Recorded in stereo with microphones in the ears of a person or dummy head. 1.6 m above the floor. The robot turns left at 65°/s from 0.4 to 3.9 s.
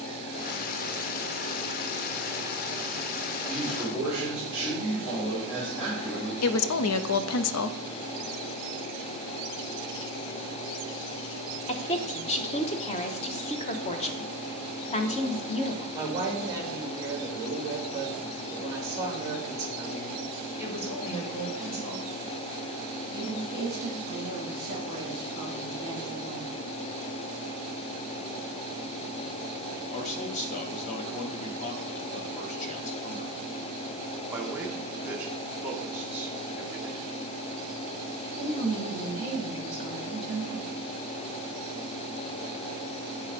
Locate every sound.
3.5 s a man speaking: 45° right (ahead or behind), 3.5 m; by 6.3 s 20° right (ahead or behind), 3.5 m
6.4 s a woman speaking: 80° left, 0.5 m
11.7 s a woman speaking: 35° left (ahead or behind), 0.9 m
15.9 s a woman speaking: 20° right (ahead or behind), 2 m
20.6 s a woman speaking: 35° left (ahead or behind), 2.5 m
23.1 s a woman speaking: 35° right (ahead or behind), 3 m
29.9 s a man speaking: 45° left (ahead or behind), 1.0 m
34.3 s a man speaking: 10° right (ahead or behind), 1.3 m
38.4 s a woman speaking: 30° right (ahead or behind), 2.5 m